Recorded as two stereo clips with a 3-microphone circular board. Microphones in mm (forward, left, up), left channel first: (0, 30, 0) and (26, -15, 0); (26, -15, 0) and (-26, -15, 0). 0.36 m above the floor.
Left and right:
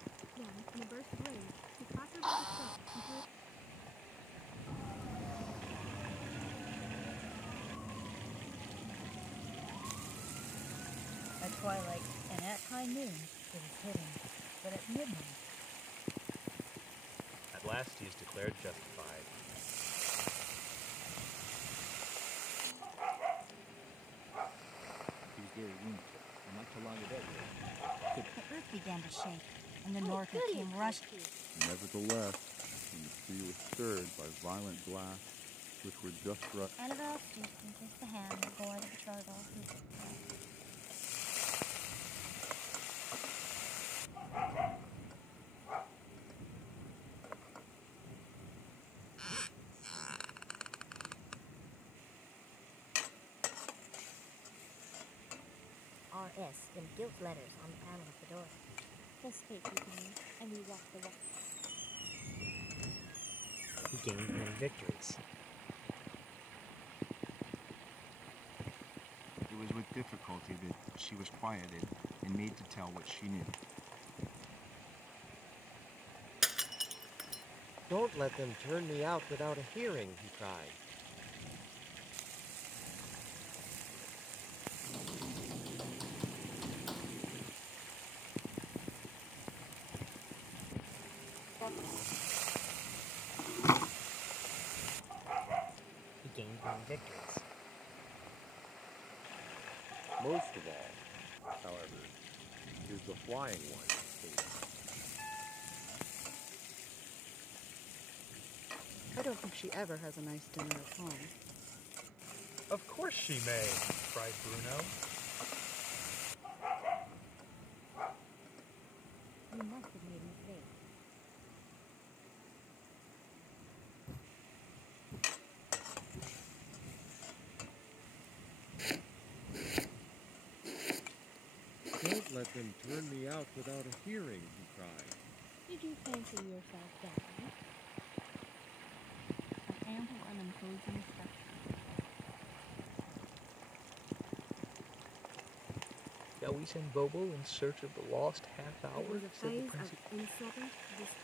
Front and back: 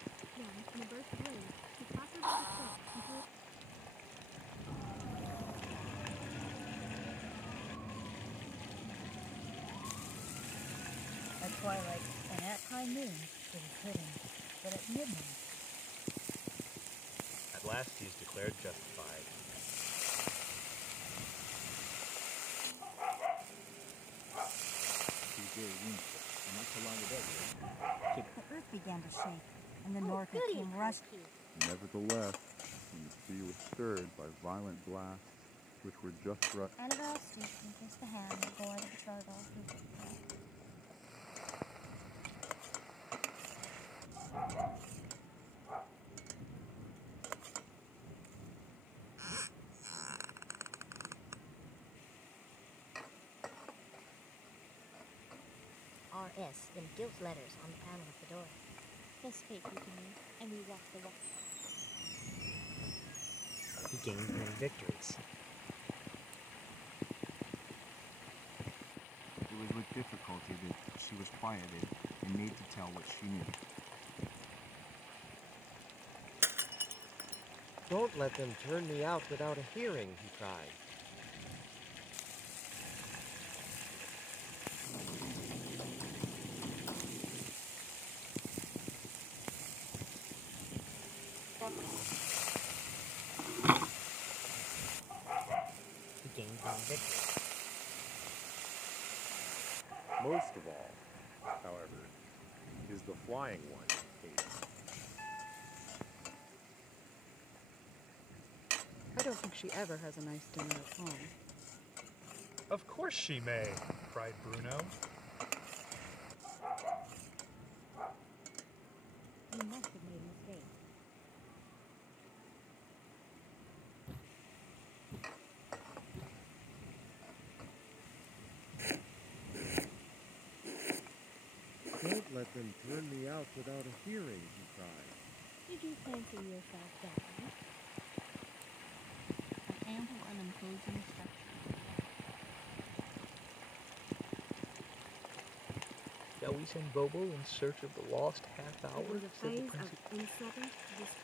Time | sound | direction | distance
0.4 | a woman speaking | 170° right | ?
2.2 | a drill | 130° right | ?
4.7 | a siren | 50° left | ?
11.4 | a woman speaking | 45° left | ?
17.5 | a man speaking | 25° left | ?
22.6 | dishes clattering | 30° right | ?
25.4 | a man speaking | 110° right | ?
28.4 | a woman speaking | 25° left | ?
30.0 | a woman speaking | 35° right | ?
31.6 | a man speaking | 105° right | ?
36.8 | a woman speaking | 5° right | ?
49.2 | a squeak | 165° right | ?
56.1 | a woman speaking | 70° right | ?
59.2 | a woman speaking | 75° left | ?
61.2 | a squeak | 10° right | ?
63.9 | a man speaking | 60° left | ?
69.5 | a man speaking | 15° left | ?
76.4 | breaking glass | 140° right | ?
77.9 | a man speaking | 10° right | ?
84.8 | typing on a keyboard | 30° left | ?
91.6 | a drawer | 130° left | ?
96.2 | a man speaking | 160° left | ?
100.2 | a man speaking | 100° right | ?
105.2 | a piano | 55° left | ?
109.2 | a woman speaking | 50° left | ?
112.7 | a man speaking | 115° left | ?
119.5 | a woman speaking | 115° right | ?
124.1 | a thud | 115° left | ?
128.8 | chopping | 145° right | ?
132.0 | a man speaking | 170° right | ?
135.7 | a woman speaking | 55° left | ?
139.7 | a woman speaking | 75° left | ?
146.4 | a man speaking | straight ahead | ?
149.0 | a woman speaking | 60° left | ?